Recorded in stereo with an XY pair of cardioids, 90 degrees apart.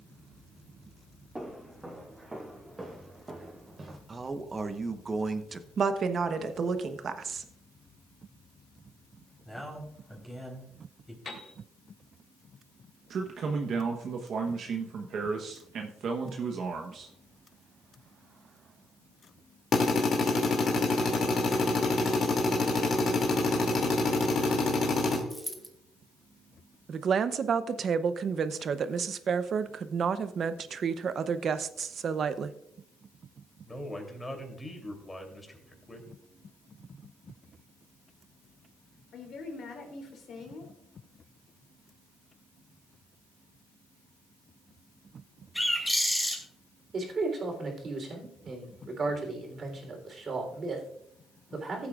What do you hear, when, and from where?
1.4 s footsteps: 15° right, 4.5 m; by 4.0 s 40° right, 2.5 m
4.1 s a man speaking: 35° right, 1.0 m
5.8 s a woman speaking: 55° right, 1.0 m
9.4 s a man speaking: 5° left, 4 m
11.2 s a piano: 45° left, 3.5 m
13.1 s a man speaking: 60° right, 1.1 m
19.7 s a drill: 50° left, 2.5 m
25.3 s a dropped coin: 5° right, 1.3 m
26.9 s a woman speaking: 55° right, 0.7 m
33.6 s a man speaking: 20° left, 3 m
39.1 s a woman speaking: 70° left, 3 m
45.5 s a bird: 5° left, 2.5 m
46.9 s a man speaking: 50° right, 3.5 m